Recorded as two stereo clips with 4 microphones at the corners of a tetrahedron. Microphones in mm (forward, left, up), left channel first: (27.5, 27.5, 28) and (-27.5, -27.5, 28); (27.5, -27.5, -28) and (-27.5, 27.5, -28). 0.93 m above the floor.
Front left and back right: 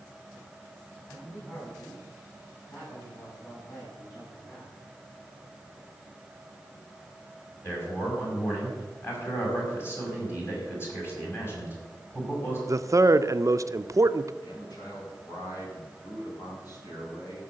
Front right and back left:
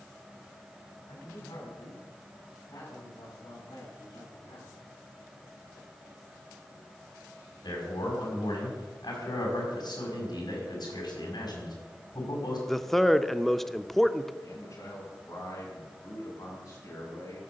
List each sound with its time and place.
1.1 s a man speaking: 15° right, 8 m; by 4.7 s 10° right, 10 m
7.6 s a man speaking: 10° right, 6 m
12.7 s a man speaking: 130° right, 0.6 m
14.4 s a man speaking: 10° left, 7 m